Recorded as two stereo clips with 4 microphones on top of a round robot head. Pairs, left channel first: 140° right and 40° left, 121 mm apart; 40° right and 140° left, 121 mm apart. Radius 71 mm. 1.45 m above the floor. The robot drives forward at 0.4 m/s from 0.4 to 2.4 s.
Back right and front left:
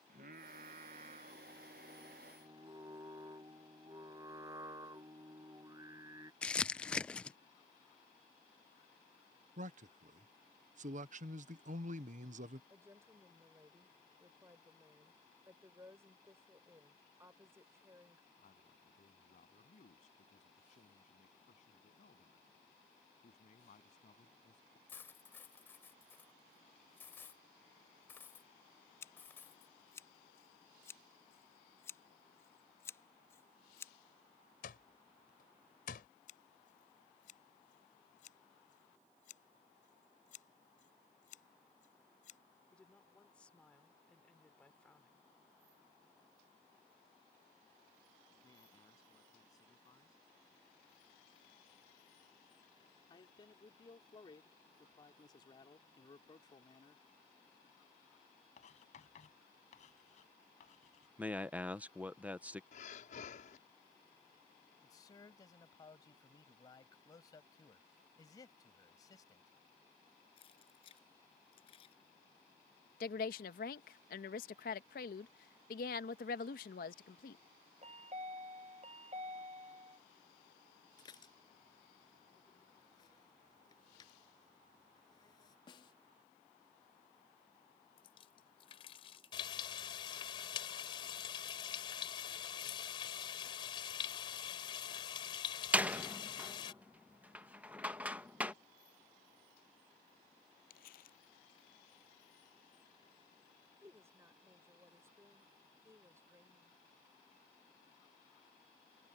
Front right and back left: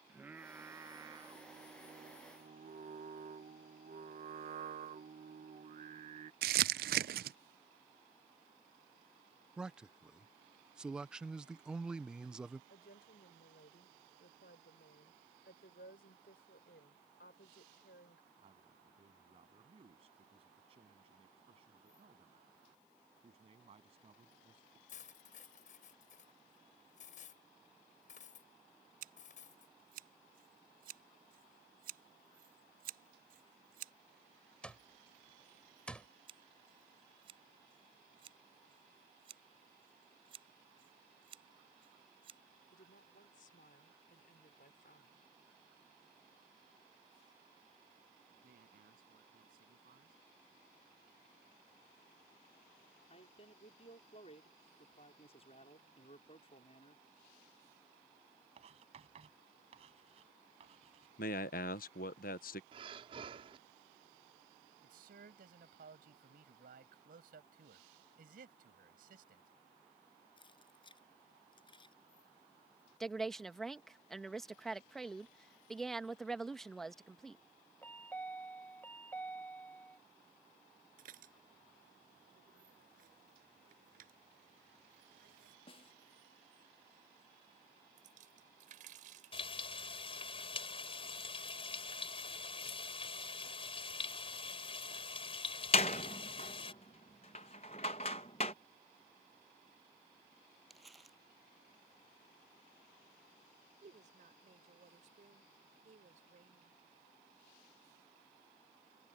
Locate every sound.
0.1 s singing: 65° left; by 6.3 s 100° left
6.4 s crumpling: 135° left
9.6 s a man speaking: 60° left
12.7 s a woman speaking: 30° right
18.4 s a man speaking: 175° right
24.9 s cutlery clinking: 65° right
29.0 s scissors: 150° left
34.6 s an alarm clock: 120° right
36.3 s scissors: 170° right
42.7 s a woman speaking: 60° right
48.4 s a man speaking: 155° left
53.1 s a man speaking: 80° right
58.6 s writing: 175° right
61.2 s a man speaking: 40° right
62.7 s breathing: 170° right
64.8 s a man speaking: 155° left
70.4 s keys jangling: 90° right
73.0 s a woman speaking: 125° right
77.8 s a chime: 30° left
81.0 s dishes clattering: 160° left
85.7 s a snare drum: 85° right
88.0 s a splash: 170° left
89.3 s frying: 85° right
95.7 s a door slam: 35° right
100.7 s crumpling: 130° right
103.8 s a woman speaking: 110° left